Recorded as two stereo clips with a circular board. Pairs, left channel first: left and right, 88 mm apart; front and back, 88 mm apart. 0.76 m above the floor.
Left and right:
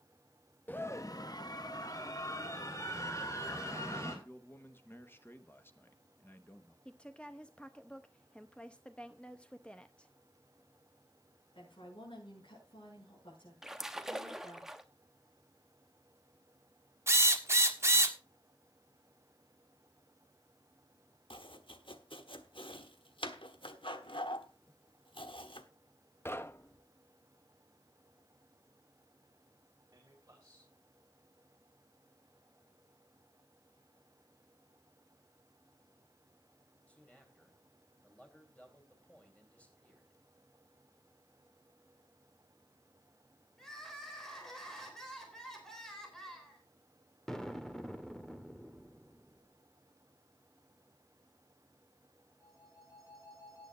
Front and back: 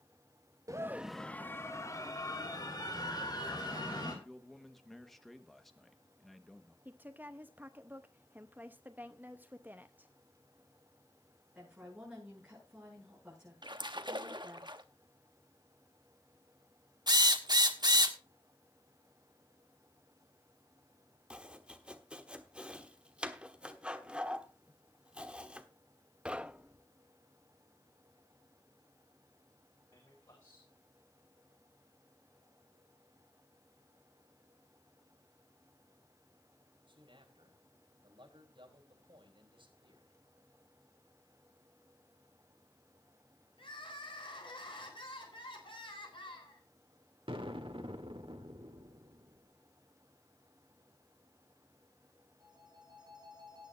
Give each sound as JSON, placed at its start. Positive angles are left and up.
{"t": 0.7, "sound": "a scream", "azimuth_deg": 155, "distance_m": 0.6}
{"t": 4.2, "sound": "a man speaking", "azimuth_deg": 85, "distance_m": 1.1}
{"t": 6.8, "sound": "a woman speaking", "azimuth_deg": 150, "distance_m": 0.7}
{"t": 11.6, "sound": "a woman speaking", "azimuth_deg": 105, "distance_m": 7.5}
{"t": 13.6, "sound": "a splash", "azimuth_deg": -175, "distance_m": 1.0}
{"t": 17.1, "sound": "a drill", "azimuth_deg": -145, "distance_m": 1.3}
{"t": 21.3, "sound": "chopping", "azimuth_deg": 100, "distance_m": 1.1}
{"t": 26.2, "sound": "knocking", "azimuth_deg": 115, "distance_m": 0.6}
{"t": 29.9, "sound": "a man speaking", "azimuth_deg": -35, "distance_m": 4.0}
{"t": 36.9, "sound": "a man speaking", "azimuth_deg": 165, "distance_m": 3.5}
{"t": 43.6, "sound": "crying", "azimuth_deg": 5, "distance_m": 3.5}
{"t": 47.3, "sound": "an explosion", "azimuth_deg": 175, "distance_m": 1.5}
{"t": 52.4, "sound": "a phone ringing", "azimuth_deg": 140, "distance_m": 6.5}